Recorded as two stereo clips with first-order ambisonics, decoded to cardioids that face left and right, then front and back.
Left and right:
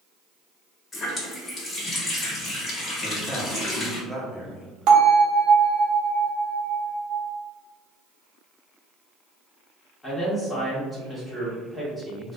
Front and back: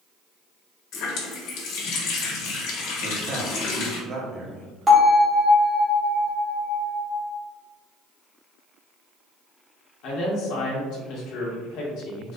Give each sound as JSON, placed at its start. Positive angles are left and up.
{"t": 0.9, "sound": "a running tap", "azimuth_deg": 20, "distance_m": 1.2}
{"t": 3.0, "sound": "a man speaking", "azimuth_deg": -175, "distance_m": 0.7}
{"t": 4.9, "sound": "a bell", "azimuth_deg": -105, "distance_m": 1.0}
{"t": 10.0, "sound": "a man speaking", "azimuth_deg": 5, "distance_m": 1.1}